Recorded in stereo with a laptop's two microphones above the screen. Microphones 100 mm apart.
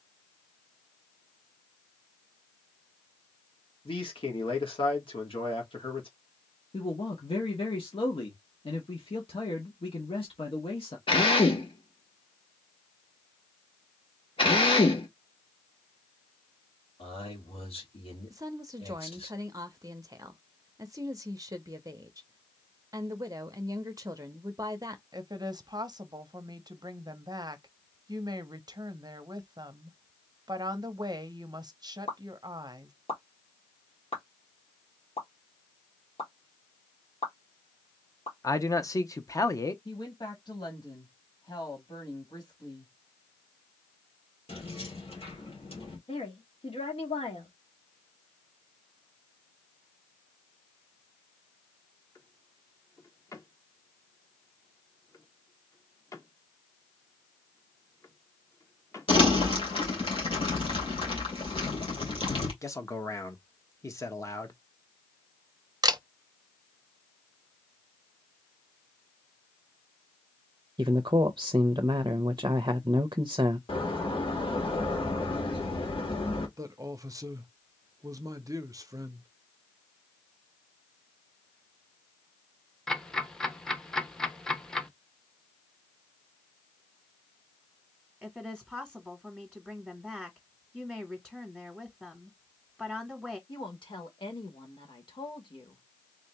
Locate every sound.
3.9 s a man speaking: 60° left (ahead or behind), 1.4 m
6.7 s a man speaking: 65° left (ahead or behind), 1.0 m
11.1 s a drill: 60° left (ahead or behind), 1.1 m
17.0 s a man speaking: 80° left, 2.5 m
18.3 s a woman speaking: 35° right (ahead or behind), 0.7 m
25.1 s a woman speaking: 40° right (ahead or behind), 0.7 m
32.1 s a pop: 70° left (ahead or behind), 2.0 m
38.4 s a man speaking: 30° left (ahead or behind), 0.8 m
39.9 s a woman speaking: 50° left (ahead or behind), 1.5 m
44.5 s keys jangling: 75° left (ahead or behind), 2 m
46.1 s a woman speaking: 70° left (ahead or behind), 1.8 m
52.1 s a drawer: 30° left (ahead or behind), 1.3 m
59.1 s crumpling: 65° left (ahead or behind), 2 m
62.6 s a man speaking: 30° left (ahead or behind), 1.2 m
65.8 s a camera shutter: 40° right (ahead or behind), 0.5 m
70.8 s a man speaking: 45° right (ahead or behind), 0.5 m
73.7 s a door slam: 60° left (ahead or behind), 1.3 m
76.6 s a man speaking: 35° right (ahead or behind), 0.7 m
82.9 s ticking: 5° left (ahead or behind), 0.8 m
88.2 s a woman speaking: centre (ahead or behind), 1.5 m
93.5 s a woman speaking: 55° left (ahead or behind), 1.2 m